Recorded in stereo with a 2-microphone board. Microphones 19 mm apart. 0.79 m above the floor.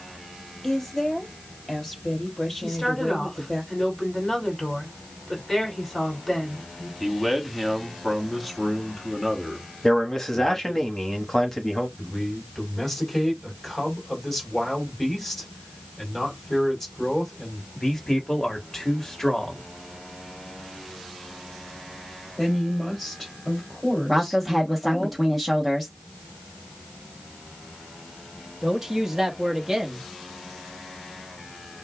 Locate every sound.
0.6 s a woman speaking: 30° left (ahead or behind), 3.5 m
2.6 s a woman speaking: 30° left (ahead or behind), 2.5 m
7.0 s a man speaking: 5° right (ahead or behind), 1.9 m
9.8 s a man speaking: 20° left (ahead or behind), 1.1 m
12.0 s a man speaking: 15° left (ahead or behind), 3.5 m
17.8 s a man speaking: 30° left (ahead or behind), 1.5 m
22.4 s a woman speaking: centre (ahead or behind), 2.5 m
24.1 s a woman speaking: 10° left (ahead or behind), 0.9 m
28.6 s a woman speaking: 30° right (ahead or behind), 1.2 m